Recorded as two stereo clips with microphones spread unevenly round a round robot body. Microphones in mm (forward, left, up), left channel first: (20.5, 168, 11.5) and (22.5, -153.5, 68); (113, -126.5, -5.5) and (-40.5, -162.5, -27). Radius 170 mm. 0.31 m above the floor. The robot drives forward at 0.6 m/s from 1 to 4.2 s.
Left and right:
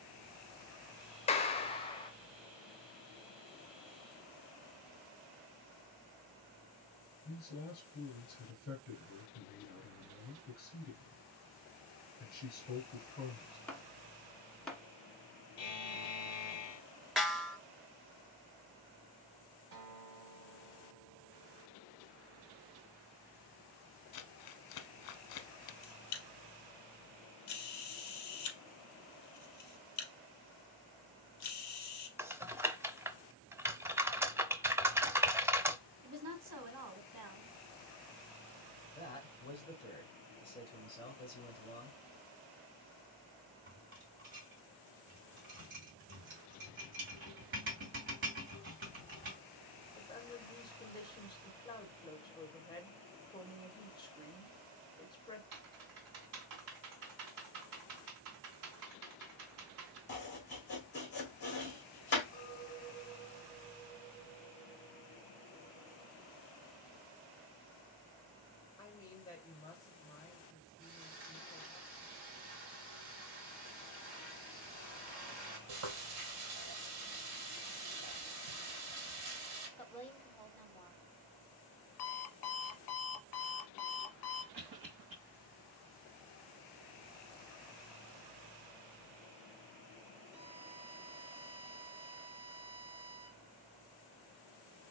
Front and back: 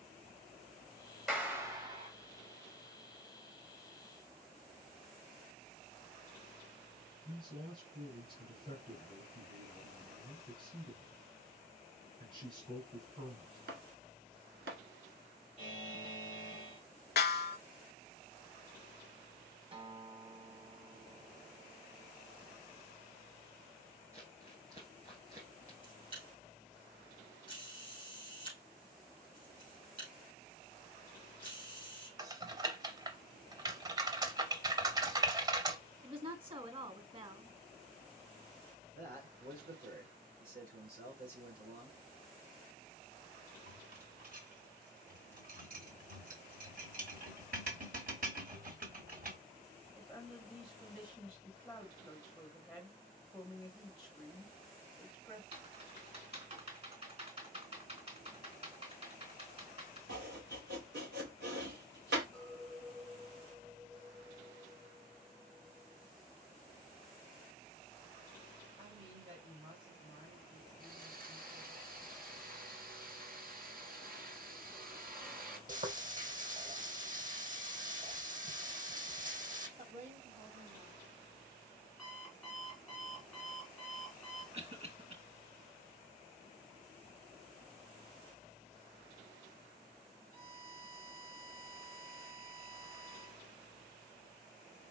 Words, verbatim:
These last words had affected her who made out her will exceedingly, and she spoke with firmness. It was not so at all with Belle. That was the third, he said to himself as he went along. If under these conditions a cloud floats overhead, forming a heat screen, it spreads I mean that you mustn't mind concealing people. But William could hold no more.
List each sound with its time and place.
1.3 s a clap: 110° left, 0.7 m; by 2.1 s 155° left, 0.9 m
7.2 s a man speaking: 135° left, 2.5 m
13.7 s chopping: straight behind, 1.1 m
15.6 s a buzzer: 135° left, 1.6 m
17.2 s a snare drum: straight ahead, 0.6 m
19.7 s a guitar: 115° right, 1.9 m
24.1 s crumpling: 115° left, 0.9 m
25.8 s a camera shutter: 135° left, 3 m
32.2 s typing on a keyboard: 175° left, 0.5 m
36.0 s a woman speaking: 115° right, 3 m
38.9 s a man speaking: 160° left, 3.5 m
43.7 s a rattle: 150° right, 3.5 m
50.0 s a woman speaking: 120° left, 1.4 m
55.5 s typing on a keyboard: 120° right, 3.5 m
60.1 s chopping: 150° left, 3 m
62.3 s a clink: 105° left, 1.1 m
68.8 s a woman speaking: 155° left, 1.8 m
70.8 s sawing: 145° right, 2.5 m
75.7 s frying: 130° right, 3.5 m
79.8 s a woman speaking: 165° left, 1.7 m
82.0 s an alarm clock: 105° left, 1.0 m
84.5 s a cough: 120° right, 3 m
90.3 s a violin: 155° right, 3.5 m